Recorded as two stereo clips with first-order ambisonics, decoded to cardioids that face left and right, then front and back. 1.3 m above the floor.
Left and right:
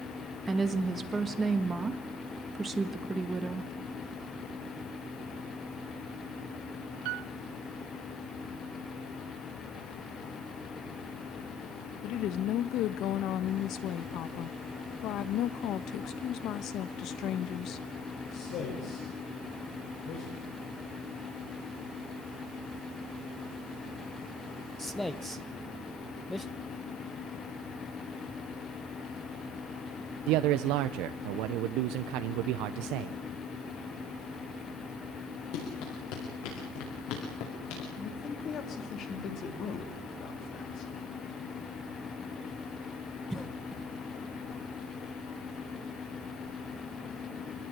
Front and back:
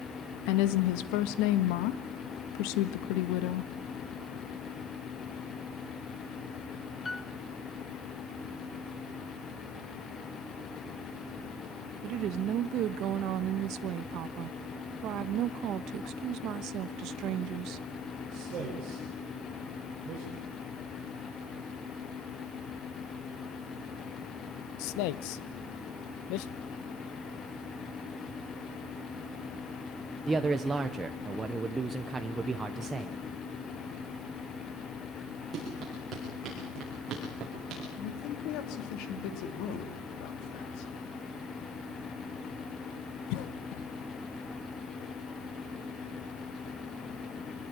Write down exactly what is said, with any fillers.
And isn't his first name Mark? Pursued the pretty widow. But it is no good going on in this way, Papa, for I have no call to excuse myself to strangers. Slaves. Snakes. Which... The other is larger, but what it would lose in cutting would be hard to say. I think we have sufficient bits of rope about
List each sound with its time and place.
0.5 s a woman speaking: 10° right, 1.4 m
7.0 s a piano: 75° right, 0.7 m
12.0 s a woman speaking: 135° left, 1.0 m
18.3 s a man speaking: 125° left, 5.5 m
24.8 s a man speaking: 5° left, 1.0 m
30.3 s a man speaking: 100° right, 0.9 m
35.5 s running footsteps: 110° left, 9.5 m; by 37.9 s 120° left, 8 m
38.0 s a man speaking: 30° left, 3 m
43.3 s a cough: straight ahead, 1.2 m